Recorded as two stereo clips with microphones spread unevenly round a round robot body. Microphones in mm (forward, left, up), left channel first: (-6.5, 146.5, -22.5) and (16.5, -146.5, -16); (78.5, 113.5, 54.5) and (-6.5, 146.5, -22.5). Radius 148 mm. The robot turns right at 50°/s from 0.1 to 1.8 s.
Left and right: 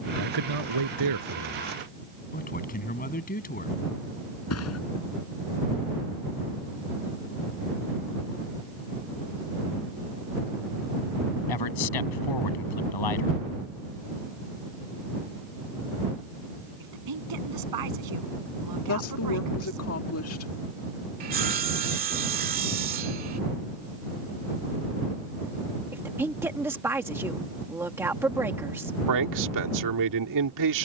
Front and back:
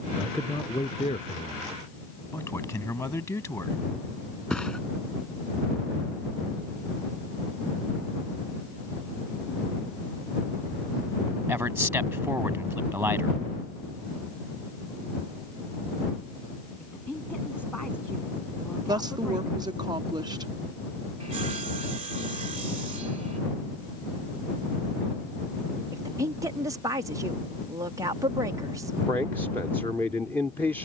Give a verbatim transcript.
I could not wait there for her. But what can her mother do to her? Everett stepped forward and flipped a lighter. The pink kitten despises you. Thus the work was accomplished. If the pink kitten despises you, look out for breakers. Frank Spencer made an impatient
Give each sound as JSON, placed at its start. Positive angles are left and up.
{"t": 0.1, "sound": "a man speaking", "azimuth_deg": -115}
{"t": 2.3, "sound": "a man speaking", "azimuth_deg": 30}
{"t": 4.5, "sound": "a thud", "azimuth_deg": 55}
{"t": 11.5, "sound": "a man speaking", "azimuth_deg": 90}
{"t": 16.8, "sound": "a woman speaking", "azimuth_deg": -105}
{"t": 18.9, "sound": "a woman speaking", "azimuth_deg": 140}
{"t": 21.2, "sound": "sawing", "azimuth_deg": -145}
{"t": 25.9, "sound": "a woman speaking", "azimuth_deg": -170}
{"t": 29.1, "sound": "a man speaking", "azimuth_deg": -115}